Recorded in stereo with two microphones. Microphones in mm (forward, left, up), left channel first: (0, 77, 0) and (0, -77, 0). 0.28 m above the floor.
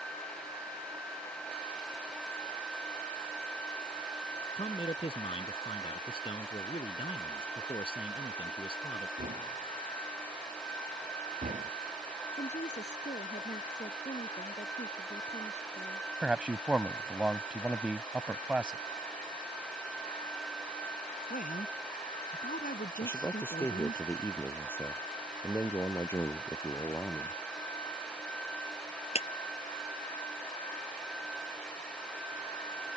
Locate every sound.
4.6 s a man speaking: 35° left (ahead or behind)
9.2 s knocking: 55° right (ahead or behind)
12.4 s a woman speaking: 50° left (ahead or behind)
16.2 s a man speaking: 5° right (ahead or behind)
21.3 s a woman speaking: 65° left (ahead or behind)
23.0 s a man speaking: 15° left (ahead or behind)
29.1 s a clap: 45° left (ahead or behind)